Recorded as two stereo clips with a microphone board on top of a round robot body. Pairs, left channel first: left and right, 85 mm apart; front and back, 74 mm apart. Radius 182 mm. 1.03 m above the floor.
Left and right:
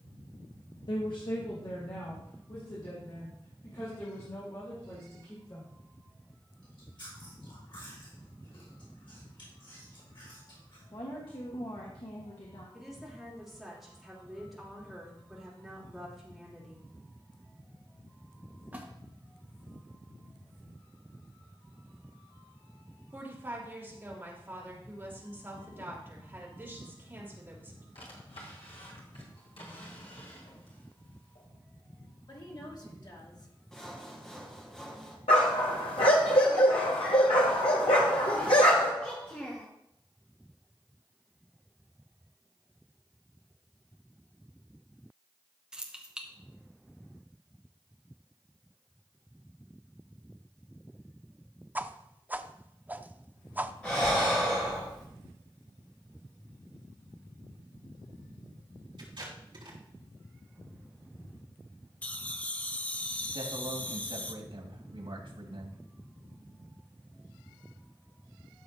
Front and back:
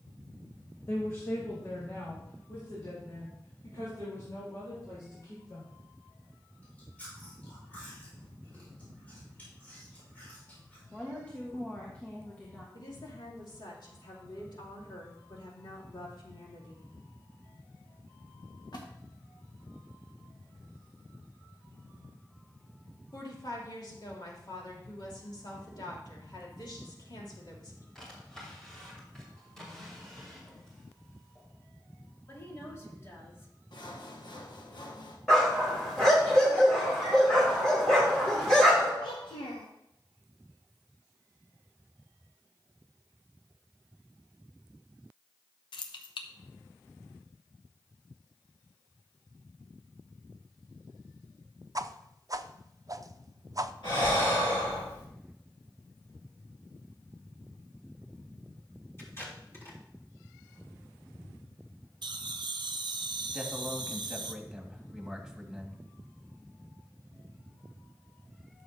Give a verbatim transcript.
They were stabled there now with the dead man because there was no other place to keep them. One or two more I can who did not. It is the hand of such as have lived on earth but have not loved humanity. Forty-five years ago, my father, who was himself a doctor, had a vicious cancer that was... But he knows who does. Death alone can separate them, remarked Ferdinand.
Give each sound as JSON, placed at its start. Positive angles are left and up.
{"t": 0.9, "sound": "a woman speaking", "azimuth_deg": 60, "distance_m": 1.1}
{"t": 6.6, "sound": "chewing", "azimuth_deg": 70, "distance_m": 5.0}
{"t": 10.9, "sound": "a woman speaking", "azimuth_deg": 70, "distance_m": 1.5}
{"t": 12.7, "sound": "a woman speaking", "azimuth_deg": 0, "distance_m": 3.0}
{"t": 18.7, "sound": "a splash", "azimuth_deg": -20, "distance_m": 1.6}
{"t": 23.1, "sound": "a woman speaking", "azimuth_deg": -20, "distance_m": 3.0}
{"t": 27.9, "sound": "a drawer", "azimuth_deg": 85, "distance_m": 2.0}
{"t": 32.3, "sound": "a woman speaking", "azimuth_deg": 55, "distance_m": 2.5}
{"t": 33.7, "sound": "sawing", "azimuth_deg": 5, "distance_m": 1.5}
{"t": 35.3, "sound": "a dog barking", "azimuth_deg": 85, "distance_m": 1.3}
{"t": 39.0, "sound": "a child speaking", "azimuth_deg": 15, "distance_m": 0.7}
{"t": 45.7, "sound": "keys jangling", "azimuth_deg": -5, "distance_m": 0.6}
{"t": 51.8, "sound": "a whoosh", "azimuth_deg": -155, "distance_m": 0.6}
{"t": 53.8, "sound": "breathing", "azimuth_deg": 15, "distance_m": 3.0}
{"t": 59.0, "sound": "tape being pulled", "azimuth_deg": -55, "distance_m": 3.5}
{"t": 62.0, "sound": "laughter", "azimuth_deg": 165, "distance_m": 0.8}
{"t": 63.3, "sound": "a man speaking", "azimuth_deg": -95, "distance_m": 2.0}